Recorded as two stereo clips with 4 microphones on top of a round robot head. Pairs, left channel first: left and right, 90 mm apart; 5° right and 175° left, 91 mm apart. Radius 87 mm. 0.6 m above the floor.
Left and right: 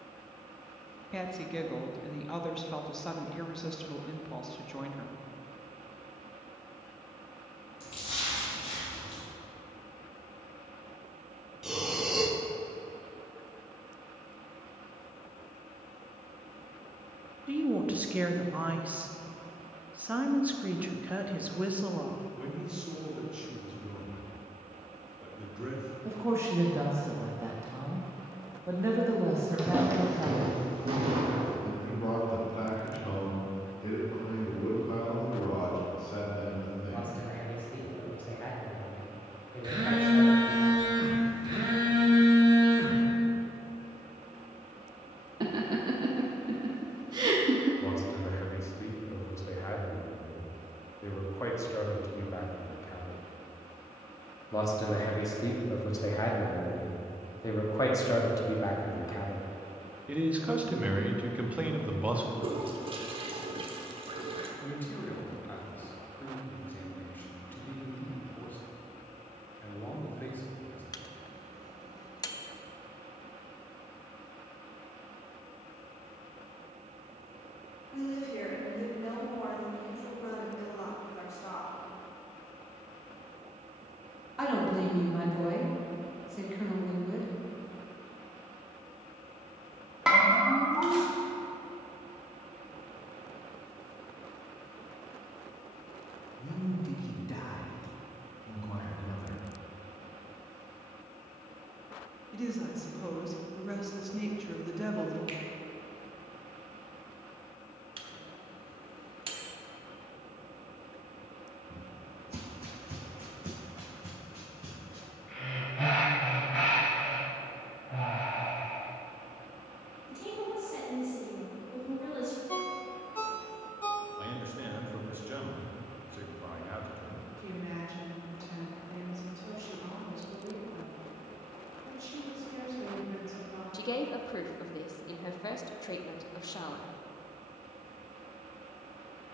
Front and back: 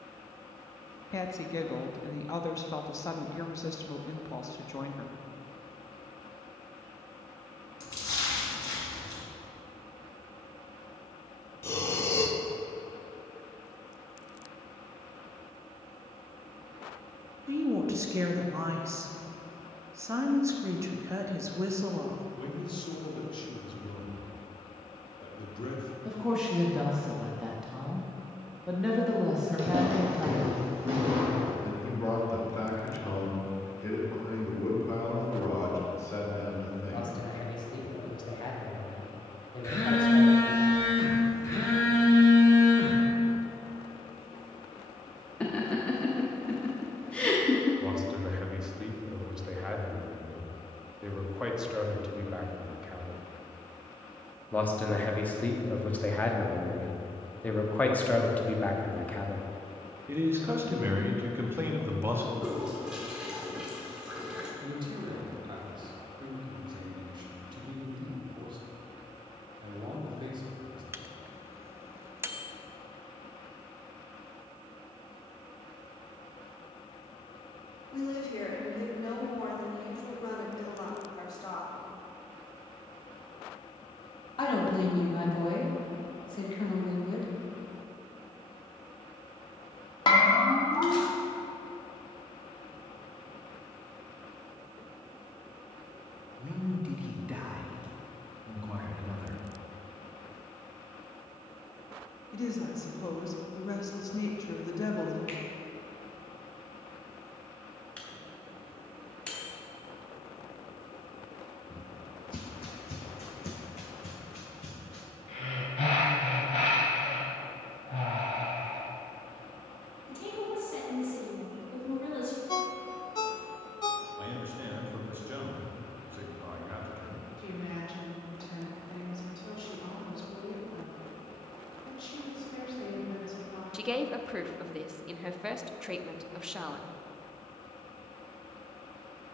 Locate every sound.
1.1 s a woman speaking: 10° left, 0.6 m
7.8 s a splash: 45° left, 2.5 m
11.6 s breathing: 10° right, 0.9 m
17.5 s a woman speaking: 155° right, 0.9 m
22.4 s a man speaking: 10° right, 1.3 m
26.1 s a woman speaking: 105° right, 1.0 m
29.6 s footsteps: 170° right, 1.1 m; by 31.5 s 100° right, 2.5 m
31.6 s a man speaking: 50° left, 2.5 m
36.9 s a man speaking: 15° left, 1.7 m
39.6 s a phone buzzing: 60° right, 1.5 m
45.4 s laughter: 75° right, 0.8 m
47.8 s a man speaking: 100° left, 1.2 m
54.5 s a man speaking: 65° left, 1.3 m
60.1 s a man speaking: 150° right, 1.1 m
62.4 s a toilet flushing: 100° right, 1.1 m
64.6 s a man speaking: 155° left, 1.9 m
70.9 s a microwave: 120° left, 0.6 m
77.9 s a woman speaking: 35° left, 2.5 m
84.4 s a woman speaking: 5° right, 1.9 m
90.1 s a bell: 10° right, 1.5 m
96.4 s a man speaking: 105° left, 1.3 m
102.3 s a woman speaking: straight ahead, 0.9 m
105.3 s a finger snap: 70° right, 1.2 m
108.0 s a microwave: 80° right, 1.0 m
111.7 s footsteps: 75° right, 1.0 m; by 115.1 s 25° right, 2.5 m
115.3 s breathing: straight ahead, 1.9 m
120.1 s a woman speaking: 5° right, 2.5 m
122.5 s a ringtone: 25° left, 0.5 m
124.2 s a man speaking: 140° right, 1.3 m
127.4 s a woman speaking: 35° right, 1.4 m
133.7 s a woman speaking: 95° left, 0.7 m